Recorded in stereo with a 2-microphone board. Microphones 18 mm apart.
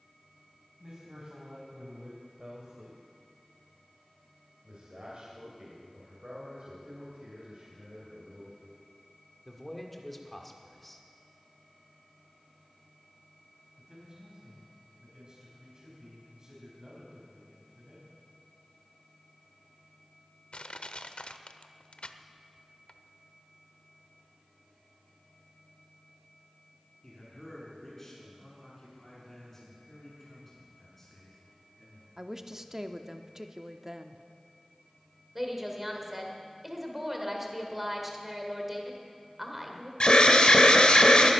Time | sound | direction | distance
0.8 | a man speaking | 65° right (ahead or behind) | 3.5 m
4.6 | a man speaking | 70° right (ahead or behind) | 3 m
9.4 | a man speaking | 5° left (ahead or behind) | 1.6 m
13.8 | a man speaking | 35° right (ahead or behind) | 4.5 m
20.5 | crushing | 75° left (ahead or behind) | 0.6 m
27.0 | a man speaking | 15° left (ahead or behind) | 6 m
32.2 | a woman speaking | 25° right (ahead or behind) | 0.7 m
35.4 | a woman speaking | 15° right (ahead or behind) | 2 m
40.0 | an alarm | 65° left (ahead or behind) | 1.3 m